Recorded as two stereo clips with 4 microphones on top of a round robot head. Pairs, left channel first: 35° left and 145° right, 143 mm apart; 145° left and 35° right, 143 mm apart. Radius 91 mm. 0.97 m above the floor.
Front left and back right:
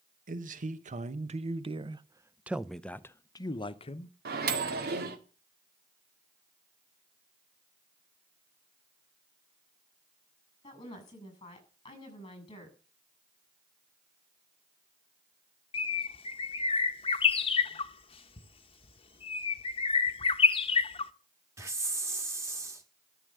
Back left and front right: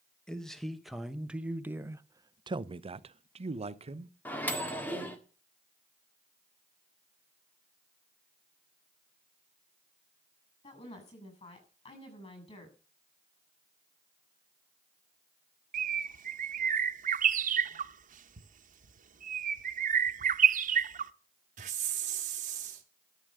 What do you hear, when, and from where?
0.3 s a man speaking: 130° right, 1.3 m; by 4.1 s straight ahead, 1.0 m
4.2 s a microwave: 140° right, 1.6 m
10.6 s a woman speaking: 95° left, 7.5 m
15.7 s a bird: 15° right, 0.9 m
21.6 s a hiss: 70° right, 1.7 m